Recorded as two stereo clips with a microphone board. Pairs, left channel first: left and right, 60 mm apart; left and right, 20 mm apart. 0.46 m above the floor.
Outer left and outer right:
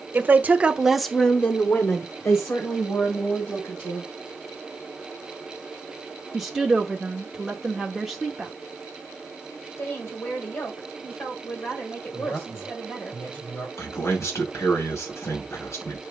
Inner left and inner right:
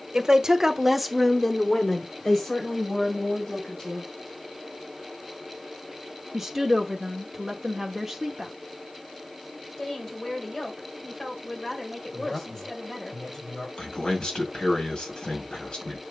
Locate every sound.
0.1 s a woman speaking: 35° right (ahead or behind), 1.1 m; by 4.1 s 55° left (ahead or behind), 3 m
6.3 s a woman speaking: 5° right (ahead or behind), 0.9 m
9.8 s a woman speaking: 45° left (ahead or behind), 2.0 m
12.1 s a man speaking: 35° left (ahead or behind), 2.5 m
13.8 s a man speaking: 55° left (ahead or behind), 2.5 m